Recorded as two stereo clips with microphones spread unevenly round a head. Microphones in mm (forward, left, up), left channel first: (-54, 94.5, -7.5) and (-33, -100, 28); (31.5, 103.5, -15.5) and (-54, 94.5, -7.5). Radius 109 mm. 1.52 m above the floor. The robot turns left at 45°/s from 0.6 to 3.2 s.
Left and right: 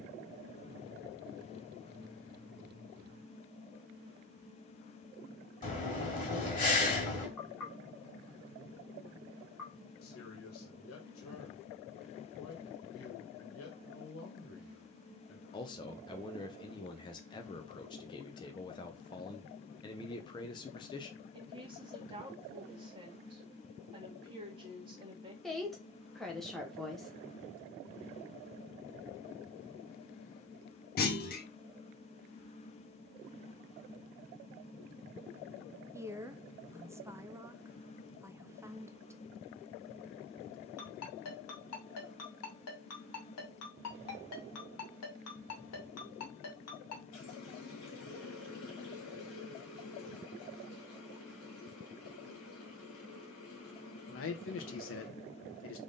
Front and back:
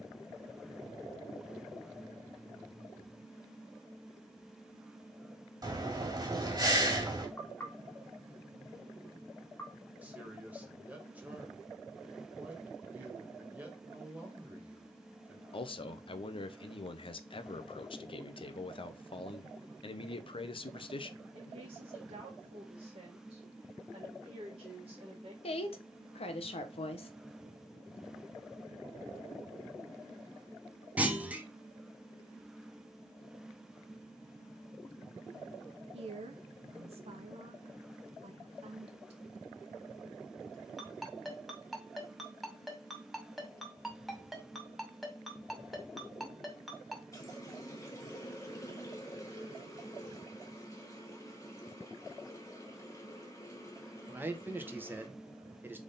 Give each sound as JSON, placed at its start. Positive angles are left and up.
{"t": 5.6, "sound": "breathing", "azimuth_deg": 150, "distance_m": 2.5}
{"t": 7.4, "sound": "knocking", "azimuth_deg": 75, "distance_m": 2.0}
{"t": 10.0, "sound": "a man speaking", "azimuth_deg": 110, "distance_m": 1.9}
{"t": 15.5, "sound": "a man speaking", "azimuth_deg": 20, "distance_m": 0.6}
{"t": 21.3, "sound": "a woman speaking", "azimuth_deg": -145, "distance_m": 1.1}
{"t": 25.4, "sound": "a woman speaking", "azimuth_deg": 5, "distance_m": 0.9}
{"t": 31.0, "sound": "a clunk", "azimuth_deg": 125, "distance_m": 1.1}
{"t": 35.9, "sound": "a woman speaking", "azimuth_deg": -165, "distance_m": 0.8}
{"t": 40.8, "sound": "a ringtone", "azimuth_deg": 95, "distance_m": 2.0}
{"t": 47.1, "sound": "a running tap", "azimuth_deg": 60, "distance_m": 1.8}
{"t": 54.1, "sound": "a man speaking", "azimuth_deg": 120, "distance_m": 1.2}